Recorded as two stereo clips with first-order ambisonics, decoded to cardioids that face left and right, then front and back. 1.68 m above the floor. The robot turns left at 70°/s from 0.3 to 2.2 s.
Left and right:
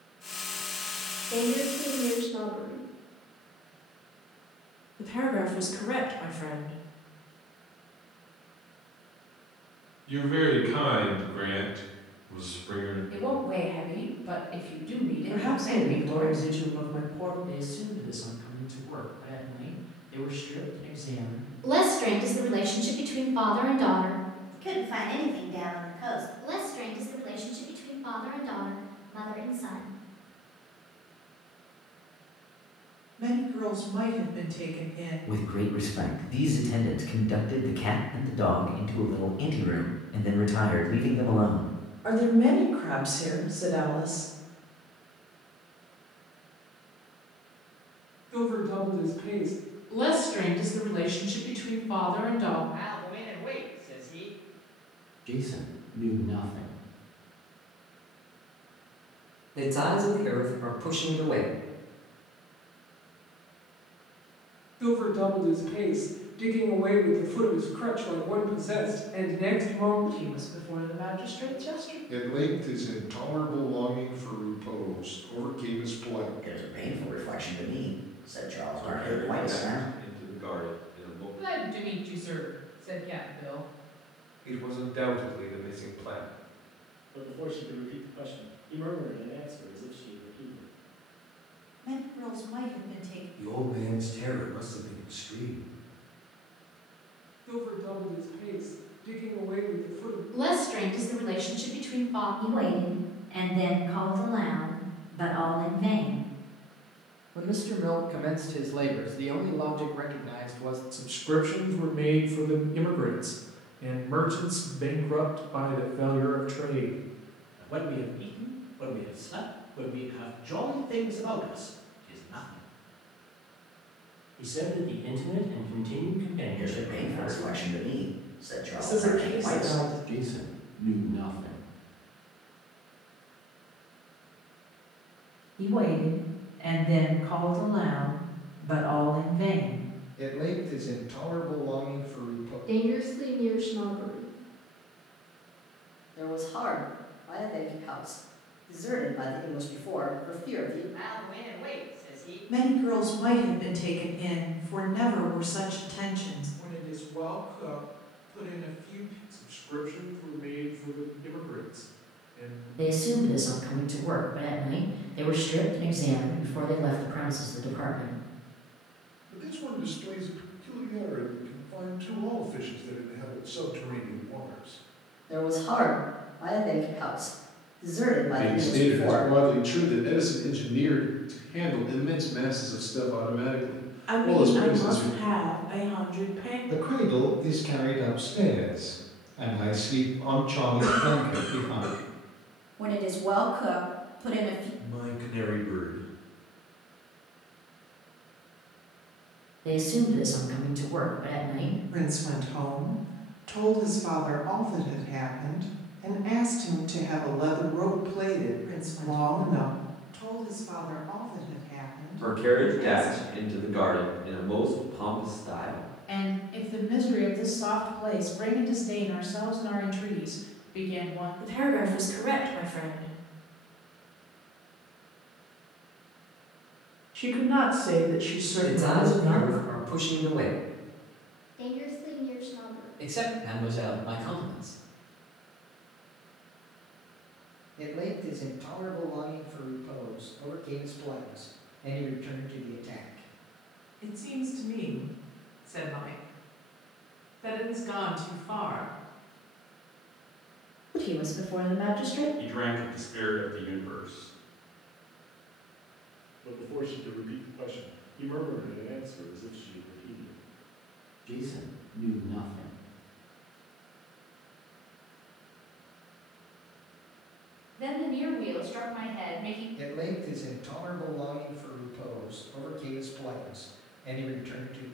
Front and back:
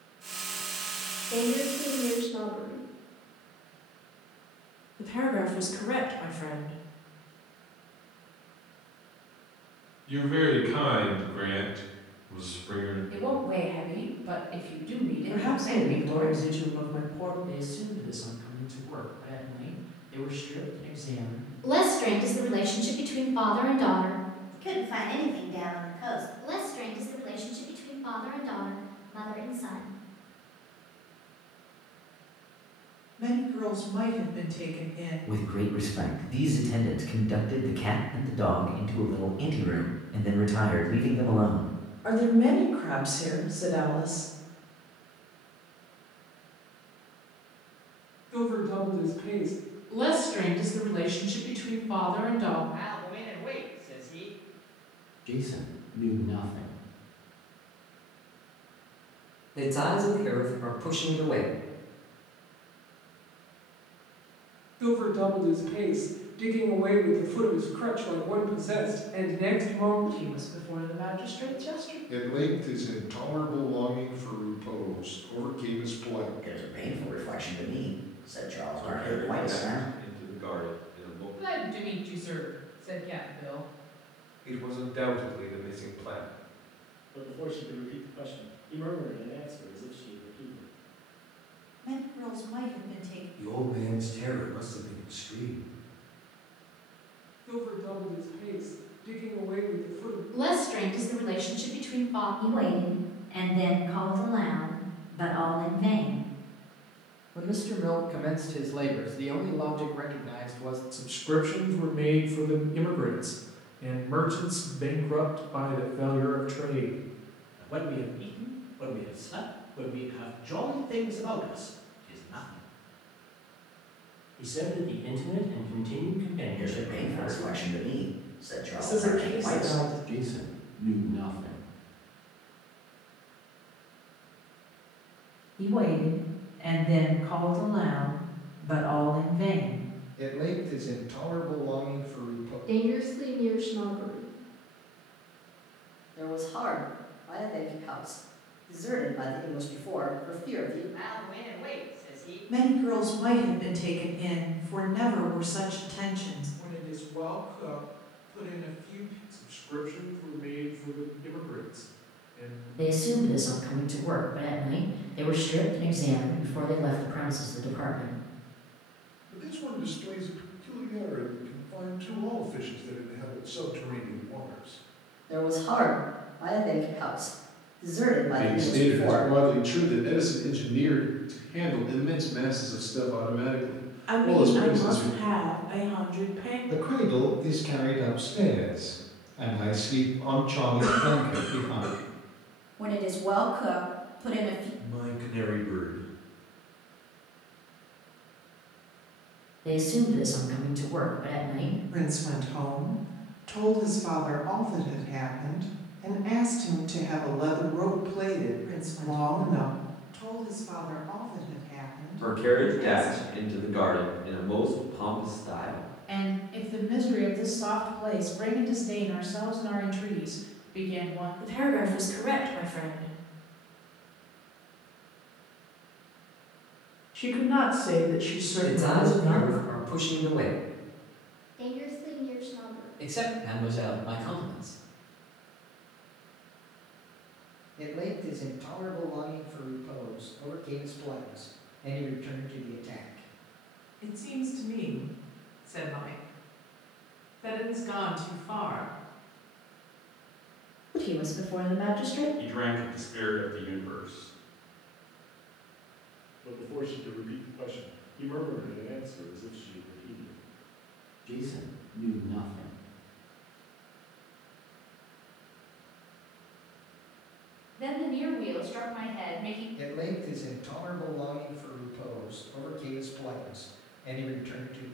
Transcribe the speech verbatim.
eighteen years snobbery. The paragraph was correct, my friend. You're very kind, Grant, Miss Springer. It won't weigh heavy, but if you do need it, perhaps I need a residuum of my pork they assumed this on coming to work. At night, they were stripped and examined. Less strained is the relationship between father and daughter. Couldn't find anything down on the coast. Less strained is the relationship between father and daughter, mother and son. Many girls might have been taken in. With great respect, these attendants conducted the cat and the dog into a little anteroom and then retired, leaving them alone. Are there many crabs here? Said Alice. Silver doubled his pace. Less strained is the relationship between father and dog. I'll go in and wait, says he. Jason knew nothing. The tides of the earth are pushing it away. Silver doubled his pace, digging away with the foot of his crutch like one possessed, and next moment he was before the magistrate's yesterday. At length his intolerable longing for repose overcame his plight. It's a painful reflection to me, said Charles Garnet, quite a sound. Into the garden in a moment. Glad to meet you, sir, said Captain Bill. It was undoubtedly the missing plant. But before she could repeat the question, he murmured an answer as if she had repeated it. Many girls might have been taken. The old man's terror must have been extreme. Silver doubled his pace, digging away with the foot of... Less strained is the relationship between father. He waited, and then called aloud, but all in vain. When Mister Milk commenced his labors, the only logic recognized was that subscriptions were made for the immigrants, and merchants bankrupt by the failure of trade. When we have eaten, when we have slept, when we have jolly things about us, it is nothing. He said that the intimate and continued companionship... Here's a painful reflection to me, said Charles. This is a case about... Jason knew nothing. He waited, and then called aloud, but all in vain. At length his intolerable longing for repose... Dangerously near snobbery. There was Harbor, by a vacant house, deserted by the English before, for fear of the... I'll go in and wait, says he. Many girls might have been taken in, for never were such attentions. When it is well cooked, put in a few subscriptions were made for the immigrants. And they assumed this on coming to work, but at night they were stripped and examined before they left the premises of the department. But this one displays a peculiarity confined to all fishes that inhabit subterranean waters. There was Harbor, by a vacant house, deserted by the English before. It's broadly true that Edison engineered to handle immense masses of stuff automatically. I mean, well, I must have a hundred pounds. The cradle is carried upstairs, and I sleep on Charlie's blanket behind. When it is well cooked, put in a few... My canary bird. They assumed this on coming to work, but at night... Prince went home, told his father all that had happened, and asked him to have a leather rope plaited, Prince long enough, told his father all that had happened. Her carriage dashed into the garden in a most pompous style. And if the misery of this soft place bring and disdain ourselves and our entreaties, began one. The paragraph was correct, my friend. She could not say that she certainly was not. The tides of the earth are pushing it away. Dangerously near snobbery. Accept, mademoiselle, my compliments. At length his intolerable longing for repose overcame his politeness, and he returned to the attack. It seems to me, said Mike, that it has gone too far. But he was before the magistrate. He drank of the spirit of the universe. But before she could repeat the question, he murmured an answer as if she had repeated it. Jason knew nothing. Then the near wheel struck my head, making... At length his intolerable longing for repose overcame his politeness, and he returned to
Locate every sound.
1.3 s a woman speaking: 20° right, 1.1 m; by 2.8 s 85° right, 1.1 m
5.0 s a woman speaking: 35° left, 0.6 m
10.1 s a man speaking: 100° right, 1.1 m
13.1 s a woman speaking: 170° right, 1.0 m
15.3 s a woman speaking: 5° left, 0.8 m
17.5 s a man speaking: 95° left, 0.8 m
21.6 s a woman speaking: 45° right, 0.8 m
24.5 s a woman speaking: 30° right, 1.3 m
26.4 s a woman speaking: 75° right, 1.2 m
33.2 s a woman speaking: 80° right, 1.4 m
35.3 s a man speaking: 75° left, 0.8 m
42.0 s a woman speaking: 45° right, 1.3 m
48.3 s a woman speaking: 80° right, 1.7 m
49.9 s a woman speaking: 60° left, 0.9 m
52.7 s a man speaking: 100° right, 1.2 m
55.3 s a man speaking: 15° right, 0.6 m
59.5 s a man speaking: 80° right, 0.9 m
64.8 s a woman speaking: straight behind, 0.8 m
70.0 s a woman speaking: 125° right, 1.1 m
72.1 s a man speaking: 30° right, 0.6 m
76.4 s a man speaking: 80° right, 1.6 m
78.8 s a man speaking: 165° right, 0.9 m
81.4 s a woman speaking: 70° right, 1.4 m
84.5 s a man speaking: 110° right, 1.0 m
87.1 s a man speaking: 80° right, 1.2 m
91.8 s a woman speaking: 125° right, 1.1 m
93.4 s a man speaking: 120° right, 1.1 m
97.5 s a woman speaking: 90° right, 1.7 m
100.3 s a woman speaking: 15° right, 0.8 m
102.4 s a woman speaking: 30° right, 1.1 m
107.3 s a man speaking: 90° right, 0.5 m
110.9 s a man speaking: 80° right, 0.5 m
117.6 s a man speaking: 105° right, 1.2 m
124.4 s a man speaking: 85° right, 1.2 m
126.6 s a man speaking: 90° right, 1.5 m
128.8 s a woman speaking: 105° right, 1.2 m
130.1 s a man speaking: 110° right, 0.6 m
135.6 s a woman speaking: 85° right, 1.0 m
140.2 s a man speaking: 165° left, 0.7 m
142.7 s a woman speaking: 135° right, 0.8 m
146.2 s a man speaking: 70° left, 0.6 m
150.9 s a man speaking: 60° right, 1.5 m
152.5 s a woman speaking: 80° left, 0.6 m
156.6 s a woman speaking: 15° right, 0.8 m
159.3 s a man speaking: 85° right, 1.4 m
162.8 s a man speaking: 65° right, 0.9 m
169.3 s a man speaking: 80° right, 1.5 m
175.3 s a man speaking: 175° left, 0.9 m
178.3 s a man speaking: 55° left, 0.6 m
184.1 s a woman speaking: 150° right, 0.9 m
186.7 s a man speaking: 120° right, 1.0 m
190.8 s a cough: 85° right, 0.7 m
192.8 s a woman speaking: 115° right, 0.6 m
194.8 s a man speaking: 85° left, 0.8 m
199.7 s a man speaking: 95° right, 0.8 m
201.9 s a woman speaking: 115° right, 0.7 m
208.6 s a woman speaking: 110° right, 0.9 m
212.2 s a man speaking: 10° right, 1.1 m
216.1 s a woman speaking: 95° left, 0.8 m
221.4 s a woman speaking: 100° right, 0.9 m
227.2 s a woman speaking: 60° right, 0.6 m
228.6 s a man speaking: 50° right, 1.4 m
231.6 s a woman speaking: 105° left, 0.6 m
233.0 s a man speaking: 90° right, 1.2 m
237.8 s a man speaking: 110° right, 0.5 m
244.0 s a woman speaking: 25° right, 1.4 m
250.9 s a woman speaking: 55° left, 0.5 m
252.4 s a man speaking: 40° right, 1.4 m
256.4 s a man speaking: 55° right, 0.9 m
261.3 s a man speaking: 30° right, 1.7 m
267.8 s a woman speaking: 80° right, 1.7 m
269.8 s a man speaking: 10° right, 0.9 m